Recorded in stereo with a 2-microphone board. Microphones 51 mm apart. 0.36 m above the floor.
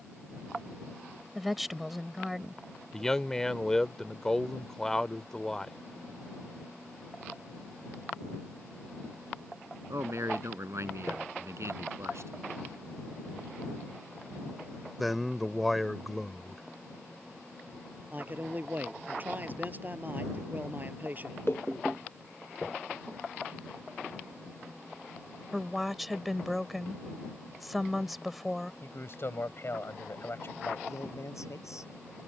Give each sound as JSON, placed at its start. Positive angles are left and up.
{"t": 1.4, "sound": "a woman speaking", "side_deg": 0}
{"t": 2.9, "sound": "a man speaking", "side_deg": 10}
{"t": 9.9, "sound": "a man speaking", "side_deg": -65}
{"t": 15.0, "sound": "a man speaking", "side_deg": 0}
{"t": 18.1, "sound": "a man speaking", "side_deg": -35}
{"t": 21.5, "sound": "a cowbell", "side_deg": 50}
{"t": 25.5, "sound": "a woman speaking", "side_deg": 0}
{"t": 28.8, "sound": "a man speaking", "side_deg": 55}
{"t": 30.9, "sound": "a man speaking", "side_deg": 80}